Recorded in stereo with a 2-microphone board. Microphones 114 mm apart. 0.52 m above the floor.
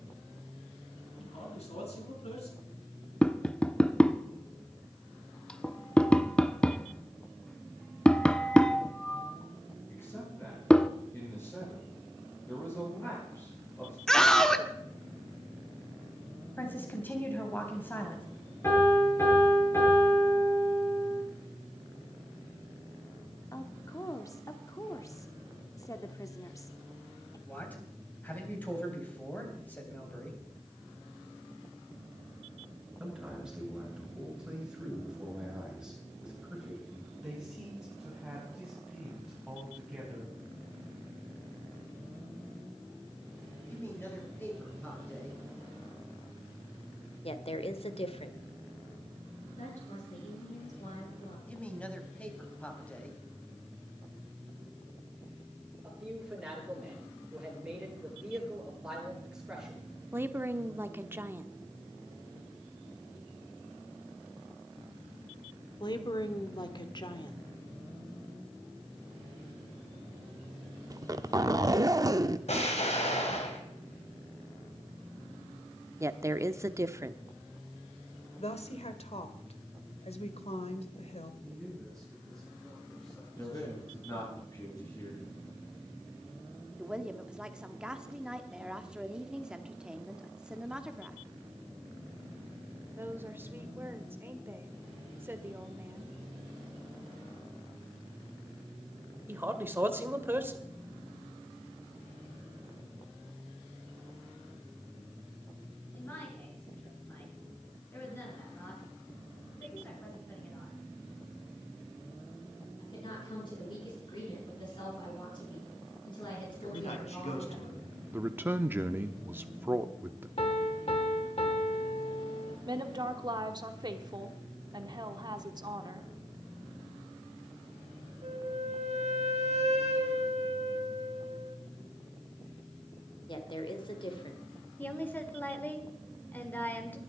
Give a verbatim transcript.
Pessoal, s'il vous plaît. Except that in the seven, there was a lapse of. Ow! Frances continued her walk in silence. Of course, of course, said the prisoners. What? Haven't you told her before? Said Milbury. Sometimes they will have to whole play through before my eyes, with perfect. They seemed to have disappeared altogether. You mean another paper pot day? Yet there is a difference. That was the Indian's wild luck. You mean another paper pop day? A few fanatical men who had made it the vehicle of violent expression. Laboring like a giant. Laboring like a giant. Yet there is a difference. Thus he had talked as we climbed the hill. He knew this because Milton did not appear to hear him. To William, it was like some ghastly nightmare after an evening's entertainment at the cinematograph. Those are sweet words, ain't they? Said the old man. He hardly saw a single person. In my case, interrupted Mike, there was none of that rot. At least I wasn't putting it on. I could not come to the weakest agreement with the self I want to be until I had studied it she goes to. The return journey was fraught with the men of dark lives are faithful, and hell has its honor. Yet there is a difference. He only said politely, and I am to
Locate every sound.
1.2 s a man speaking: 65° left (ahead or behind), 6 m
3.2 s tapping: 10° left (ahead or behind), 0.7 m
9.9 s a man speaking: 20° left (ahead or behind), 8 m
14.1 s a scream: 5° left (ahead or behind), 1.2 m
16.6 s a woman speaking: 15° left (ahead or behind), 3 m
18.6 s a piano: 25° left (ahead or behind), 7.5 m
23.5 s a woman speaking: 30° left (ahead or behind), 1.2 m
27.5 s a man speaking: 15° left (ahead or behind), 3.5 m
33.0 s a man speaking: 5° right (ahead or behind), 9 m
37.2 s a man speaking: 5° right (ahead or behind), 4.5 m
43.7 s a man speaking: 20° left (ahead or behind), 9 m
47.2 s a woman speaking: 60° left (ahead or behind), 1.4 m
49.6 s a woman speaking: 80° left, 7.5 m
51.5 s a man speaking: 10° left (ahead or behind), 2.5 m
55.8 s a man speaking: 5° right (ahead or behind), 9 m
60.1 s a woman speaking: 20° right (ahead or behind), 0.9 m
65.8 s a woman speaking: 40° left (ahead or behind), 1.5 m
70.9 s a zipper: 30° right (ahead or behind), 0.7 m
72.5 s an explosion: 70° left (ahead or behind), 3 m
76.0 s a woman speaking: 25° right (ahead or behind), 0.7 m
78.4 s a woman speaking: 65° left (ahead or behind), 1.8 m
81.4 s a man speaking: 5° left (ahead or behind), 6.5 m
83.4 s a man speaking: 35° left (ahead or behind), 8 m
86.8 s a woman speaking: 5° right (ahead or behind), 1.2 m
93.0 s a woman speaking: 20° right (ahead or behind), 1.7 m
99.3 s a man speaking: 20° right (ahead or behind), 1.7 m
106.0 s a woman speaking: 20° left (ahead or behind), 5.5 m
112.8 s a woman speaking: 45° left (ahead or behind), 7.5 m
116.6 s a man speaking: 70° left (ahead or behind), 4 m
118.1 s a man speaking: 20° right (ahead or behind), 0.7 m
120.4 s a piano: 55° left (ahead or behind), 1.7 m
122.7 s a woman speaking: 35° right (ahead or behind), 1.4 m
128.2 s a flute: 65° right (ahead or behind), 2.5 m
133.3 s a woman speaking: 45° left (ahead or behind), 2 m
134.8 s a woman speaking: 15° left (ahead or behind), 2 m